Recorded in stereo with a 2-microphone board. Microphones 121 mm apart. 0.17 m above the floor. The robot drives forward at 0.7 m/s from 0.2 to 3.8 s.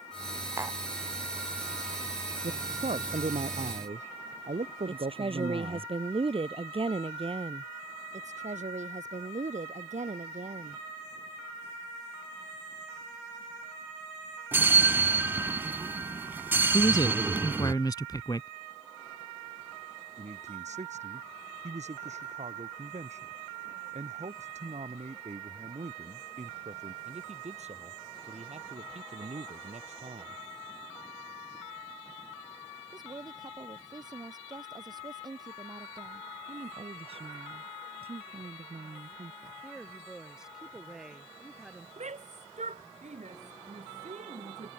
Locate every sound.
0.6 s tapping: 25° right (ahead or behind)
2.4 s a man speaking: 80° right
4.9 s a woman speaking: 50° right (ahead or behind)
8.1 s a woman speaking: 75° right (ahead or behind)
14.5 s a bell: 15° right (ahead or behind)
16.7 s a man speaking: 30° left (ahead or behind)
20.2 s a man speaking: 70° right (ahead or behind)
27.1 s a man speaking: 65° right (ahead or behind)
32.9 s a woman speaking: 35° right (ahead or behind)
36.5 s a woman speaking: 55° right (ahead or behind)
39.6 s a woman speaking: 5° right (ahead or behind)
42.0 s a shout: 70° right (ahead or behind)